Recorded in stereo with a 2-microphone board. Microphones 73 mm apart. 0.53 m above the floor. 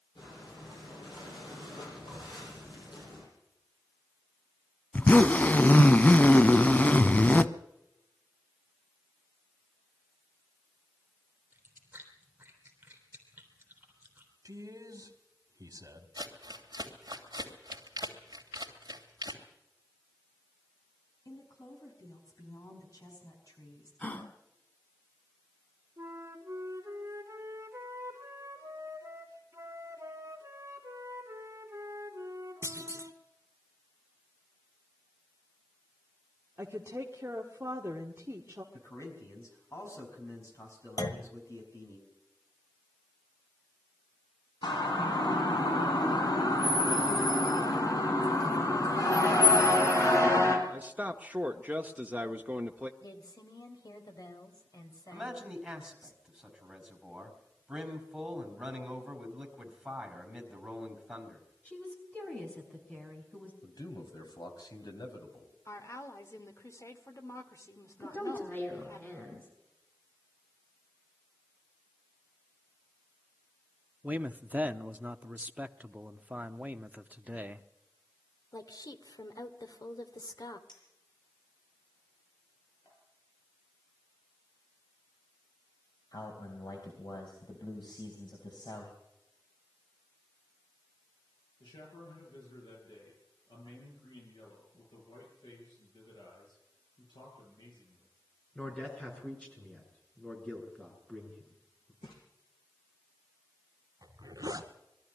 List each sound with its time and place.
0.1 s breathing: 70° left (ahead or behind), 10 m
4.9 s a zipper: 20° left (ahead or behind), 0.7 m
11.5 s chewing: 25° right (ahead or behind), 3.5 m
14.4 s a man speaking: 50° right (ahead or behind), 1.9 m
16.2 s crumpling: 60° right (ahead or behind), 2.5 m
21.2 s a woman speaking: 55° left (ahead or behind), 5.5 m
24.0 s a gasp: 25° left (ahead or behind), 2.5 m
26.0 s a flute: 35° right (ahead or behind), 3 m
32.6 s a clunk: 40° right (ahead or behind), 1.3 m
36.6 s a woman speaking: 30° right (ahead or behind), 1.6 m
38.7 s a man speaking: 45° left (ahead or behind), 5 m
41.0 s a clunk: 55° left (ahead or behind), 1.5 m
44.6 s a siren: 80° left, 4 m; by 50.6 s 45° left (ahead or behind), 5 m
50.7 s a man speaking: 20° right (ahead or behind), 0.9 m
53.0 s a woman speaking: 60° left (ahead or behind), 3 m
55.1 s a man speaking: 10° right (ahead or behind), 4.5 m
61.6 s a woman speaking: 20° left (ahead or behind), 5 m
63.6 s a man speaking: 65° left (ahead or behind), 4 m
65.7 s a woman speaking: 45° left (ahead or behind), 1.9 m
68.0 s a woman speaking: 30° left (ahead or behind), 6 m
74.0 s a man speaking: 20° right (ahead or behind), 0.7 m
78.5 s a woman speaking: 60° left (ahead or behind), 1.6 m
80.7 s a clink: 85° left, 6.5 m
86.1 s a man speaking: 70° left (ahead or behind), 3.5 m
91.6 s a man speaking: 85° left, 9.5 m
98.5 s a man speaking: 15° left (ahead or behind), 5.5 m
102.0 s a splash: 85° left, 4.5 m
104.0 s a zipper: 55° right (ahead or behind), 1.5 m